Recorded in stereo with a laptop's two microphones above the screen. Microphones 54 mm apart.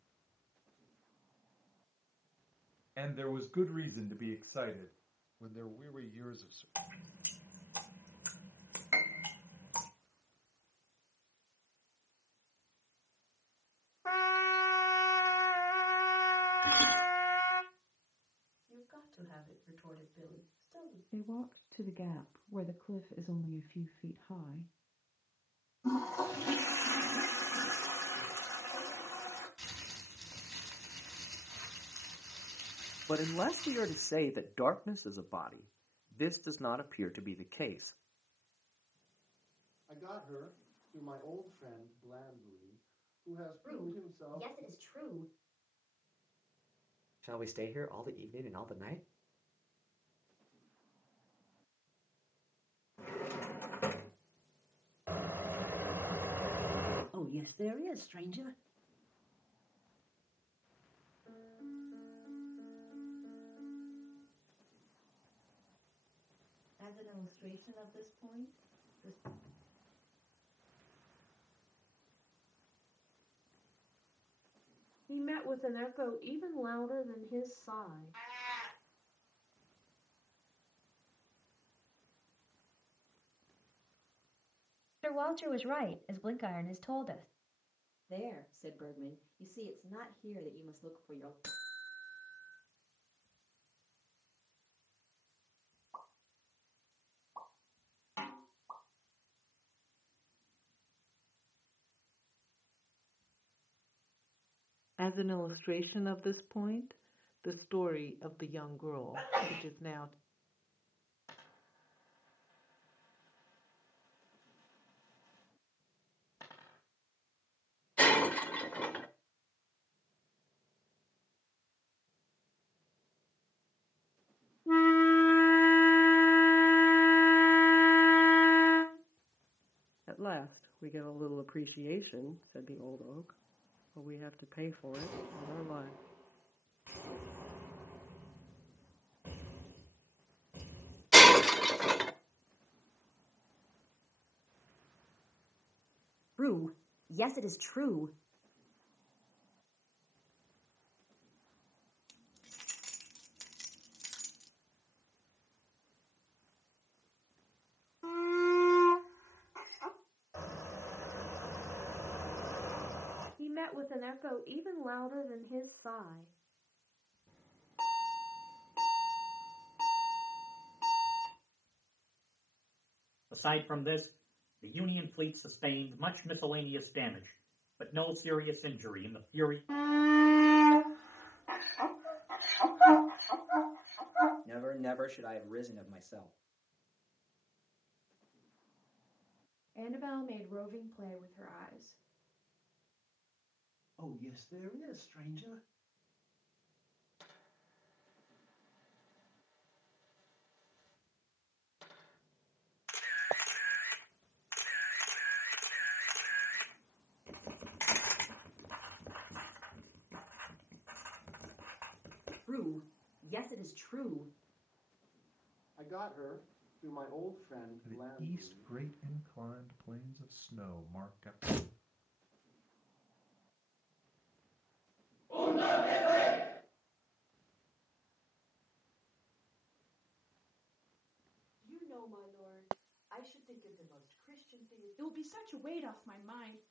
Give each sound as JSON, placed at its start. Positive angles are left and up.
{"t": 3.0, "sound": "a man speaking", "side_deg": -45, "distance_m": 0.8}
{"t": 5.4, "sound": "a man speaking", "side_deg": 25, "distance_m": 1.1}
{"t": 6.8, "sound": "dripping", "side_deg": -30, "distance_m": 1.2}
{"t": 8.9, "sound": "a piano", "side_deg": -60, "distance_m": 1.0}
{"t": 14.1, "sound": "a trumpet", "side_deg": 75, "distance_m": 0.6}
{"t": 16.6, "sound": "dishes clattering", "side_deg": -35, "distance_m": 1.2}
{"t": 18.7, "sound": "a woman speaking", "side_deg": 0, "distance_m": 5.0}
{"t": 21.1, "sound": "a woman speaking", "side_deg": 40, "distance_m": 0.6}
{"t": 25.8, "sound": "a toilet flushing", "side_deg": 70, "distance_m": 2.0}
{"t": 29.6, "sound": "crumpling", "side_deg": -5, "distance_m": 2.5}
{"t": 33.1, "sound": "a man speaking", "side_deg": 55, "distance_m": 0.6}
{"t": 39.9, "sound": "a man speaking", "side_deg": -5, "distance_m": 3.5}
{"t": 43.6, "sound": "a woman speaking", "side_deg": -25, "distance_m": 4.0}
{"t": 47.2, "sound": "a man speaking", "side_deg": -45, "distance_m": 0.8}
{"t": 53.0, "sound": "a drawer", "side_deg": 45, "distance_m": 1.2}
{"t": 55.1, "sound": "a squeak", "side_deg": -40, "distance_m": 1.0}
{"t": 57.1, "sound": "a man speaking", "side_deg": -30, "distance_m": 0.8}
{"t": 61.2, "sound": "a piano", "side_deg": 70, "distance_m": 3.0}
{"t": 66.8, "sound": "a woman speaking", "side_deg": -25, "distance_m": 4.0}
{"t": 69.2, "sound": "a cupboard door", "side_deg": 55, "distance_m": 0.9}
{"t": 75.1, "sound": "a woman speaking", "side_deg": 85, "distance_m": 2.0}
{"t": 78.1, "sound": "a cat meowing", "side_deg": -5, "distance_m": 2.5}
{"t": 85.0, "sound": "a woman speaking", "side_deg": 25, "distance_m": 1.2}
{"t": 88.1, "sound": "a woman speaking", "side_deg": 35, "distance_m": 2.0}
{"t": 91.4, "sound": "a buzzer", "side_deg": -35, "distance_m": 1.3}
{"t": 95.9, "sound": "a pop", "side_deg": -5, "distance_m": 5.0}
{"t": 98.2, "sound": "a snare drum", "side_deg": 55, "distance_m": 2.5}
{"t": 105.0, "sound": "a woman speaking", "side_deg": 30, "distance_m": 0.8}
{"t": 109.1, "sound": "a sneeze", "side_deg": -30, "distance_m": 3.5}
{"t": 111.3, "sound": "a dropped coin", "side_deg": 60, "distance_m": 3.5}
{"t": 118.0, "sound": "breaking glass", "side_deg": 25, "distance_m": 0.7}
{"t": 124.7, "sound": "a flute", "side_deg": 45, "distance_m": 0.7}
{"t": 130.1, "sound": "a woman speaking", "side_deg": 40, "distance_m": 0.6}
{"t": 134.9, "sound": "an explosion", "side_deg": -30, "distance_m": 2.5}
{"t": 141.1, "sound": "breaking glass", "side_deg": 5, "distance_m": 0.6}
{"t": 146.4, "sound": "a woman speaking", "side_deg": 55, "distance_m": 0.6}
{"t": 152.1, "sound": "keys jangling", "side_deg": 10, "distance_m": 0.8}
{"t": 158.0, "sound": "a shout", "side_deg": 80, "distance_m": 2.5}
{"t": 160.3, "sound": "a squeak", "side_deg": 75, "distance_m": 3.5}
{"t": 163.4, "sound": "a woman speaking", "side_deg": -40, "distance_m": 0.7}
{"t": 167.3, "sound": "a bell", "side_deg": 30, "distance_m": 2.5}
{"t": 173.3, "sound": "a man speaking", "side_deg": 50, "distance_m": 1.4}
{"t": 179.7, "sound": "a shout", "side_deg": 25, "distance_m": 2.5}
{"t": 184.4, "sound": "a man speaking", "side_deg": 0, "distance_m": 1.4}
{"t": 189.8, "sound": "a woman speaking", "side_deg": 45, "distance_m": 2.0}
{"t": 194.0, "sound": "a man speaking", "side_deg": 45, "distance_m": 2.5}
{"t": 197.2, "sound": "a dropped coin", "side_deg": -15, "distance_m": 4.5}
{"t": 202.9, "sound": "a camera shutter", "side_deg": 50, "distance_m": 0.7}
{"t": 207.3, "sound": "writing", "side_deg": -40, "distance_m": 1.3}
{"t": 212.5, "sound": "a woman speaking", "side_deg": 40, "distance_m": 1.7}
{"t": 215.8, "sound": "a man speaking", "side_deg": 75, "distance_m": 3.0}
{"t": 217.8, "sound": "a man speaking", "side_deg": -35, "distance_m": 1.0}
{"t": 221.4, "sound": "tearing paper", "side_deg": -35, "distance_m": 0.6}
{"t": 225.3, "sound": "a shout", "side_deg": 55, "distance_m": 1.4}
{"t": 231.6, "sound": "a woman speaking", "side_deg": 15, "distance_m": 4.0}
{"t": 235.0, "sound": "a woman speaking", "side_deg": -5, "distance_m": 1.4}